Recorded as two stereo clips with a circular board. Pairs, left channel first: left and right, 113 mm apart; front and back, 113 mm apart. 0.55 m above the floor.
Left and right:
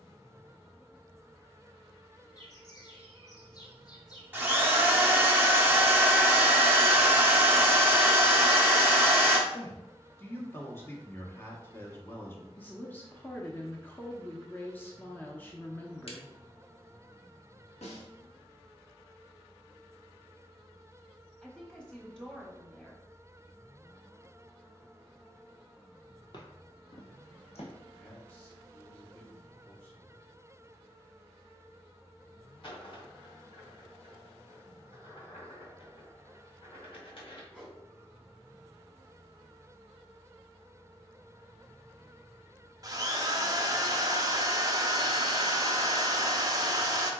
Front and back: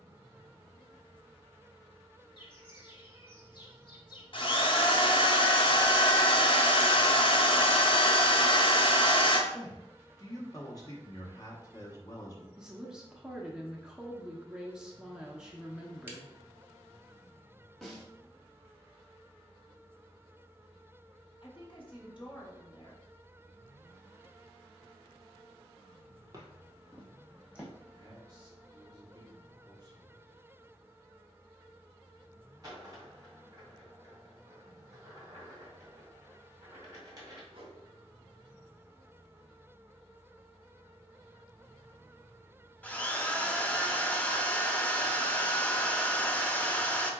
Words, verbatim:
Yeah. Do you fall asleep in your hat as well as me? His lips parted in the coldly grave smile she remembered. I think I see the door over there. Perhaps it was a good one also.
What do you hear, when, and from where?
2.4 s a bird: 40° left, 1.1 m
4.3 s a drill: 20° right, 0.7 m
9.5 s a man speaking: 35° left, 1.0 m
12.6 s a woman speaking: 110° left, 0.6 m
16.1 s a crack: 110° left, 1.0 m
17.8 s a snare drum: 90° left, 1.0 m
21.4 s a woman speaking: 10° left, 1.4 m
26.3 s footsteps: 130° left, 0.9 m; by 27.7 s 100° left, 1.8 m
27.9 s a man speaking: 155° left, 0.9 m
32.6 s a dropped coin: 125° left, 1.6 m
37.5 s a whoosh: 170° left, 1.1 m
42.8 s a drill: 70° right, 0.6 m